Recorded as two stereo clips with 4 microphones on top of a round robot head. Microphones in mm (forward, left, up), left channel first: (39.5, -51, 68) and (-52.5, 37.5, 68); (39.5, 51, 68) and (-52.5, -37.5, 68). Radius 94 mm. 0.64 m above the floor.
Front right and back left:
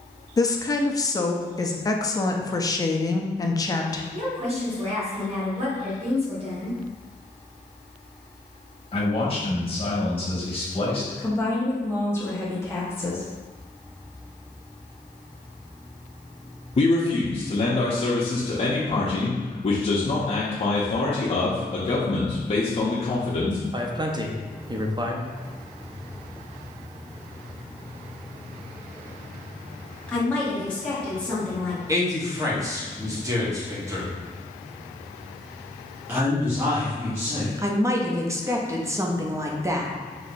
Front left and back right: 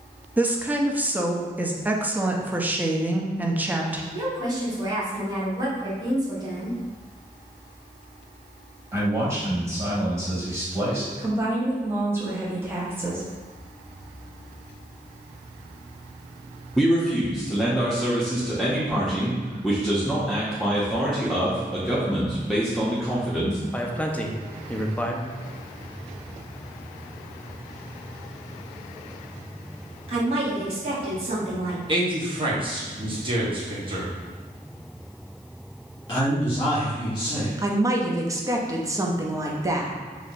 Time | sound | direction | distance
0.4 | a woman speaking | 70° right | 0.6 m
4.1 | a woman speaking | 165° left | 1.7 m
8.9 | a man speaking | 75° right | 1.7 m
11.2 | a woman speaking | 90° right | 0.9 m
16.8 | a man speaking | 45° right | 0.8 m
23.7 | a man speaking | 115° left | 0.6 m
30.1 | a woman speaking | 125° right | 1.8 m
31.9 | a man speaking | 165° right | 1.4 m
36.1 | a man speaking | 75° left | 1.3 m
37.6 | a woman speaking | straight behind | 0.7 m